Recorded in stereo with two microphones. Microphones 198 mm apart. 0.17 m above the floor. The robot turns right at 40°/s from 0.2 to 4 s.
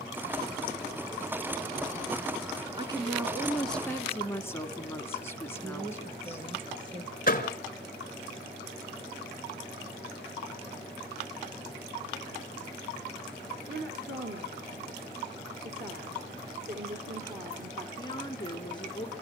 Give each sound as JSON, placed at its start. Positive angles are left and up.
{"t": 2.8, "sound": "a woman speaking", "azimuth_deg": -35, "distance_m": 1.6}
{"t": 5.6, "sound": "a woman speaking", "side_deg": -25, "distance_m": 3.0}
{"t": 7.3, "sound": "a door slam", "side_deg": 45, "distance_m": 1.6}
{"t": 13.7, "sound": "a woman speaking", "side_deg": -65, "distance_m": 2.5}
{"t": 18.0, "sound": "a woman speaking", "side_deg": 25, "distance_m": 1.9}